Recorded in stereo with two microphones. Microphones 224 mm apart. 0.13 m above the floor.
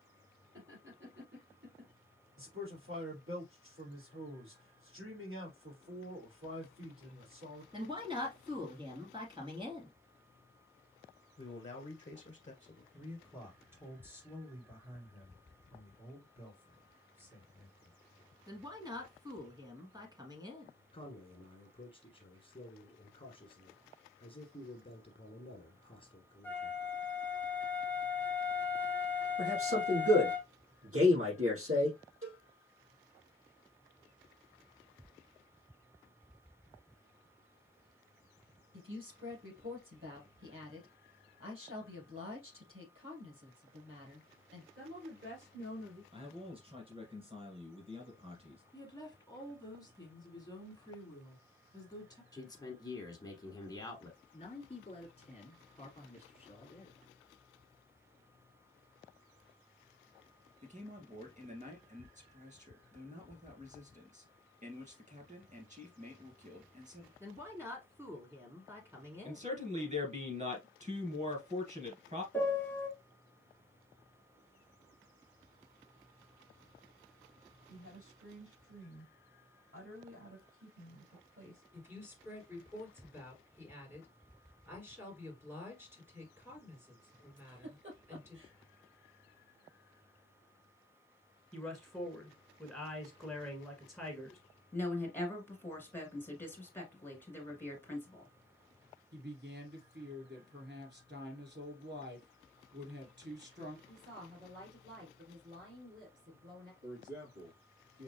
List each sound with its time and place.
0.6 s laughter: 60° right (ahead or behind), 3 m; by 1.9 s 50° right (ahead or behind), 2.5 m
2.4 s a man speaking: 60° right (ahead or behind), 3.5 m
7.7 s a woman speaking: 20° right (ahead or behind), 2.0 m
11.4 s a man speaking: 30° left (ahead or behind), 1.4 m
12.9 s a man speaking: 10° right (ahead or behind), 2.5 m
18.5 s a woman speaking: 15° right (ahead or behind), 1.2 m
20.9 s a man speaking: 20° left (ahead or behind), 1.6 m
26.4 s a flute: 10° left (ahead or behind), 1.1 m
29.4 s a man speaking: 70° right (ahead or behind), 3 m
32.2 s a cowbell: 60° right (ahead or behind), 3 m
38.7 s a woman speaking: 60° right (ahead or behind), 3 m
44.8 s a woman speaking: 55° right (ahead or behind), 2 m
46.1 s a man speaking: 25° right (ahead or behind), 1.6 m
48.7 s a woman speaking: 15° left (ahead or behind), 1.7 m
52.3 s a man speaking: 15° left (ahead or behind), 1.2 m
54.3 s a man speaking: 25° left (ahead or behind), 1.8 m
60.6 s a man speaking: 30° right (ahead or behind), 1.7 m
67.2 s a woman speaking: 10° right (ahead or behind), 1.1 m
69.2 s a man speaking: 30° right (ahead or behind), 1.6 m
72.3 s a piano: 10° left (ahead or behind), 1.1 m
77.7 s a woman speaking: 65° right (ahead or behind), 4 m
81.7 s a woman speaking: 10° right (ahead or behind), 2.5 m
87.4 s a giggle: 55° right (ahead or behind), 2 m
91.5 s a man speaking: centre (ahead or behind), 1.3 m
94.7 s a woman speaking: 10° left (ahead or behind), 1.9 m
99.1 s a woman speaking: 50° right (ahead or behind), 2.0 m
103.9 s a woman speaking: 50° right (ahead or behind), 2.5 m
106.8 s a man speaking: 55° right (ahead or behind), 2.5 m